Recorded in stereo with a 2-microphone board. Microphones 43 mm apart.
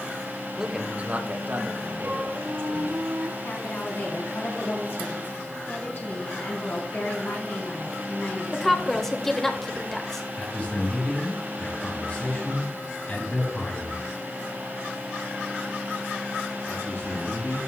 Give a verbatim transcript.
Look at him, he's not that done. The Carp girls have given up keeping ducks. That was their meeting, their conversation, and their party. That was their meeting.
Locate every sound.
0.6 s a man speaking: 10° right (ahead or behind), 1.0 m; by 3.0 s 70° right (ahead or behind), 3.5 m
2.0 s a flute: 55° right (ahead or behind), 1.2 m
3.4 s a woman speaking: 60° left (ahead or behind), 3.5 m
8.5 s a woman speaking: 10° left (ahead or behind), 1.2 m
10.4 s a man speaking: 40° left (ahead or behind), 4.5 m
16.7 s a man speaking: 70° left (ahead or behind), 3.5 m